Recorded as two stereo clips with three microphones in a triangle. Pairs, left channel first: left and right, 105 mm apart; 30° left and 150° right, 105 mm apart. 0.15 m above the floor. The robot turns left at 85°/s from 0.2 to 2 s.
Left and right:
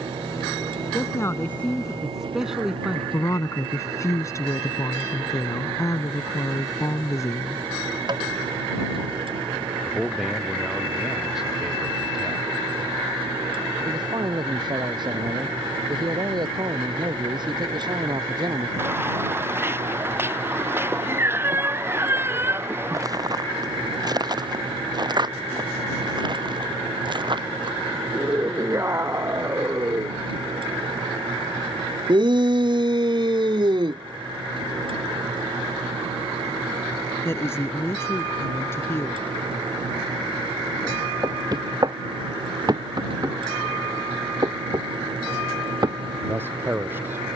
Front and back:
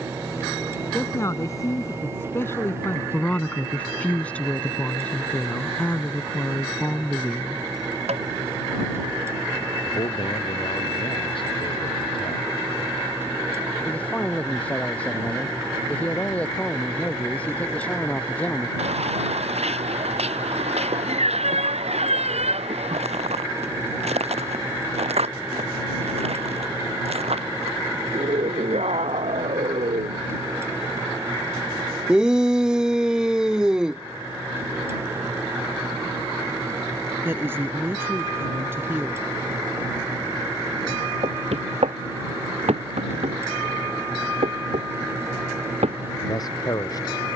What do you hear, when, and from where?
0.9 s a man speaking: 80° left; by 3.0 s 10° right
3.1 s a woman speaking: 95° left
8.1 s tapping: 135° right
9.8 s a man speaking: 5° right
13.8 s a man speaking: 45° right
18.8 s a baby crying: 160° right
22.9 s footsteps: 145° right; by 27.8 s 130° right
28.1 s a scream: 150° right
32.1 s a shout: 65° right
37.2 s a woman speaking: 150° left
41.2 s knocking: 140° right
46.2 s a man speaking: 20° right